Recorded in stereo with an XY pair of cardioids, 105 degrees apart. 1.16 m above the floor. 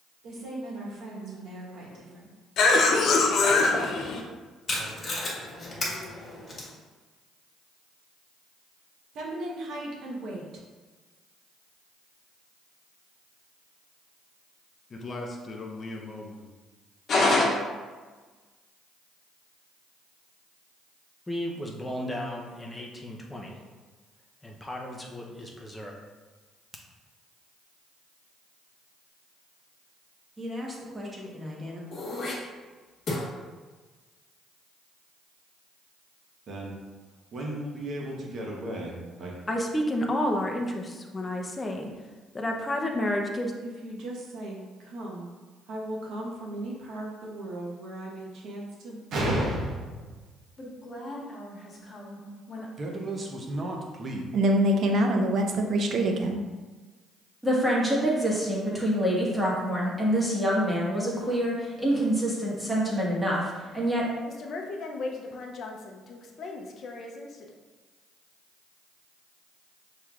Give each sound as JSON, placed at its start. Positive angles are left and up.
{"t": 0.2, "sound": "a woman speaking", "azimuth_deg": -70, "distance_m": 1.7}
{"t": 2.6, "sound": "a cough", "azimuth_deg": 65, "distance_m": 0.8}
{"t": 4.7, "sound": "tape being pulled", "azimuth_deg": 35, "distance_m": 1.6}
{"t": 9.2, "sound": "a woman speaking", "azimuth_deg": -65, "distance_m": 1.0}
{"t": 14.9, "sound": "a man speaking", "azimuth_deg": 35, "distance_m": 0.7}
{"t": 17.1, "sound": "a gunshot", "azimuth_deg": 50, "distance_m": 1.1}
{"t": 21.3, "sound": "a man speaking", "azimuth_deg": 10, "distance_m": 0.7}
{"t": 26.7, "sound": "a finger snap", "azimuth_deg": 5, "distance_m": 0.7}
{"t": 30.4, "sound": "a woman speaking", "azimuth_deg": -20, "distance_m": 1.2}
{"t": 31.9, "sound": "throat clearing", "azimuth_deg": 55, "distance_m": 1.5}
{"t": 36.5, "sound": "a man speaking", "azimuth_deg": -50, "distance_m": 1.2}
{"t": 39.5, "sound": "a woman speaking", "azimuth_deg": 20, "distance_m": 0.6}
{"t": 43.6, "sound": "a woman speaking", "azimuth_deg": -65, "distance_m": 1.1}
{"t": 49.1, "sound": "an explosion", "azimuth_deg": -65, "distance_m": 1.1}
{"t": 50.6, "sound": "a woman speaking", "azimuth_deg": 45, "distance_m": 1.4}
{"t": 52.8, "sound": "a man speaking", "azimuth_deg": -35, "distance_m": 0.9}
{"t": 54.3, "sound": "a woman speaking", "azimuth_deg": -55, "distance_m": 0.6}
{"t": 57.4, "sound": "a woman speaking", "azimuth_deg": -10, "distance_m": 1.4}
{"t": 64.3, "sound": "a woman speaking", "azimuth_deg": 55, "distance_m": 0.6}